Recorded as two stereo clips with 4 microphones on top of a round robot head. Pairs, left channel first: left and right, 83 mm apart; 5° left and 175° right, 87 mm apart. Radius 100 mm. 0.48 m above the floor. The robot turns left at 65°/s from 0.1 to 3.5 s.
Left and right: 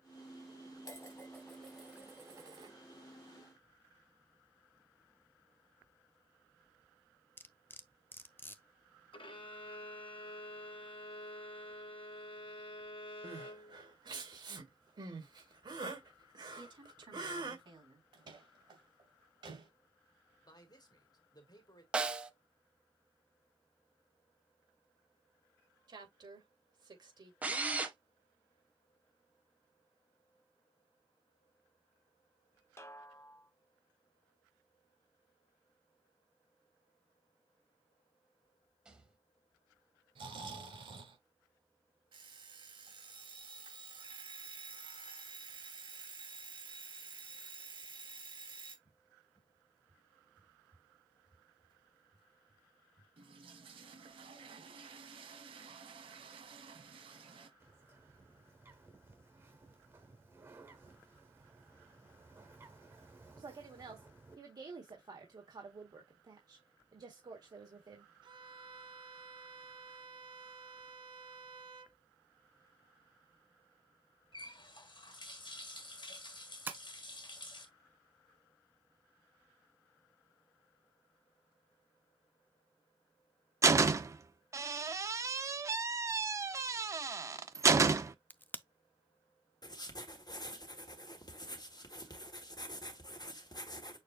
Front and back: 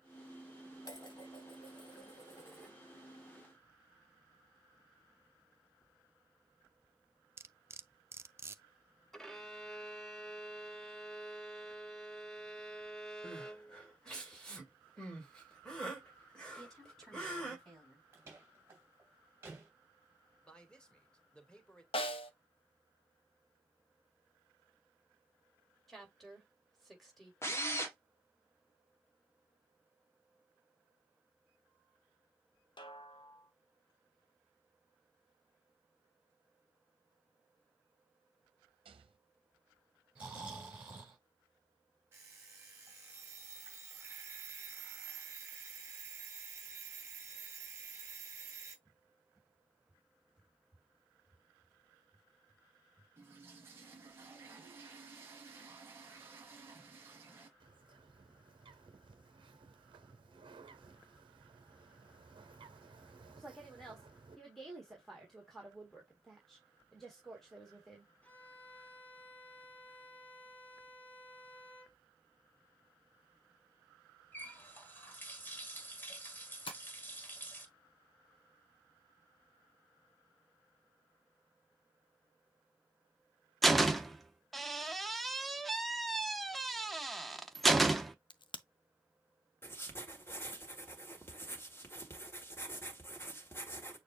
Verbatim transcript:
Mm. The attempt terminated by failure. By this means, the paper... It Chapter sixty. Like anyone else, he would gaily set fire to a cot of woodwork and thatch, and just scorch those within.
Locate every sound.
0.8 s dishes clattering: 55° left, 2 m; by 2.8 s 70° right, 2 m
7.4 s cutlery clinking: 140° left, 0.6 m
9.1 s a violin: 95° left, 0.9 m
13.2 s crying: 75° right, 2.5 m
16.6 s a woman speaking: 80° right, 4 m
18.1 s a door slam: 110° right, 2.5 m
20.4 s a man speaking: 85° left, 2.0 m
21.9 s a snare drum: 15° right, 0.5 m
25.9 s a woman speaking: 80° right, 3 m
27.4 s a drill: 30° right, 1.7 m
32.8 s a snare drum: 35° left, 1.0 m
38.9 s a rattle: 170° right, 1.0 m
40.1 s snoring: 95° right, 3 m
42.1 s an alarm clock: 105° right, 2.5 m
48.9 s a cupboard door: 90° right, 4.5 m
53.2 s a toilet flushing: 105° right, 1.0 m
57.6 s a bird: 150° right, 1.1 m
63.4 s a woman speaking: 80° right, 1.6 m
68.2 s a violin: 70° right, 1.0 m
74.3 s a running tap: 75° left, 1.8 m
76.7 s tapping: 25° right, 1.0 m
83.6 s a door slam: 80° right, 0.8 m
88.3 s a crack: 25° left, 0.6 m
89.6 s writing: 65° left, 1.6 m